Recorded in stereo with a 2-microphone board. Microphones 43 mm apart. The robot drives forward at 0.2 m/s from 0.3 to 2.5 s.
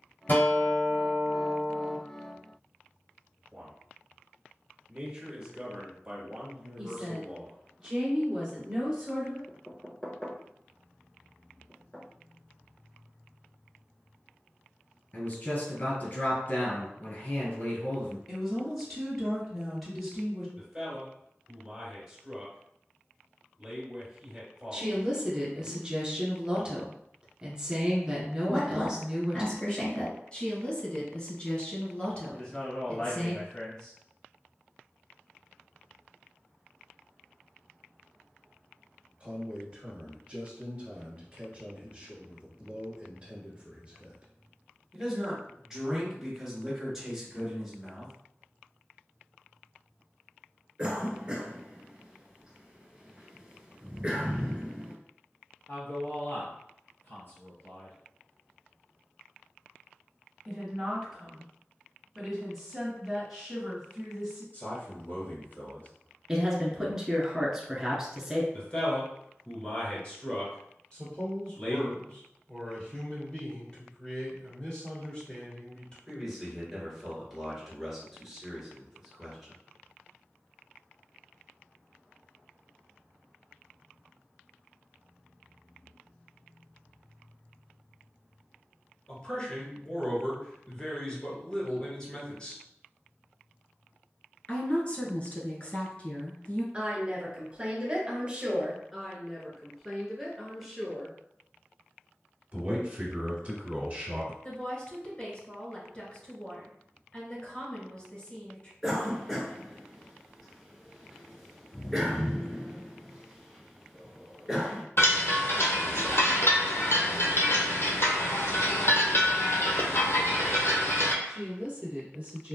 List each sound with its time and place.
0.3 s a guitar: 50° left (ahead or behind), 1.2 m; by 2.0 s 55° left (ahead or behind), 1.1 m
3.5 s a man speaking: 25° right (ahead or behind), 1.7 m
6.8 s a woman speaking: 15° right (ahead or behind), 1.8 m
9.5 s knocking: 15° left (ahead or behind), 1.1 m
15.1 s a man speaking: 40° left (ahead or behind), 1.3 m
18.3 s a woman speaking: centre (ahead or behind), 1.7 m
20.6 s a man speaking: 20° right (ahead or behind), 2.0 m
24.7 s a woman speaking: 20° right (ahead or behind), 1.3 m
28.5 s a woman speaking: 25° left (ahead or behind), 1.4 m
30.3 s a woman speaking: 20° left (ahead or behind), 1.2 m
32.3 s a man speaking: 15° left (ahead or behind), 1.4 m
39.2 s a man speaking: 30° right (ahead or behind), 1.6 m
44.9 s a man speaking: 10° right (ahead or behind), 1.6 m
50.8 s a cough: 25° right (ahead or behind), 1.5 m
55.7 s a man speaking: 55° left (ahead or behind), 1.8 m
60.5 s a woman speaking: 5° right (ahead or behind), 1.8 m
64.5 s a man speaking: 40° left (ahead or behind), 1.9 m
66.3 s a man speaking: 10° right (ahead or behind), 1.2 m
68.5 s a man speaking: 25° left (ahead or behind), 1.2 m
70.9 s a man speaking: 20° left (ahead or behind), 2.0 m
76.1 s a man speaking: 5° right (ahead or behind), 1.6 m
89.1 s a man speaking: 20° left (ahead or behind), 1.2 m
94.5 s a woman speaking: 25° left (ahead or behind), 1.3 m
96.7 s a woman speaking: 25° right (ahead or behind), 1.1 m
98.9 s a woman speaking: centre (ahead or behind), 1.2 m
102.5 s a man speaking: 30° right (ahead or behind), 1.9 m
104.4 s a woman speaking: 20° left (ahead or behind), 1.1 m
108.8 s a cough: centre (ahead or behind), 1.2 m
115.0 s a chime: 65° left (ahead or behind), 0.6 m
121.2 s a woman speaking: 40° right (ahead or behind), 1.8 m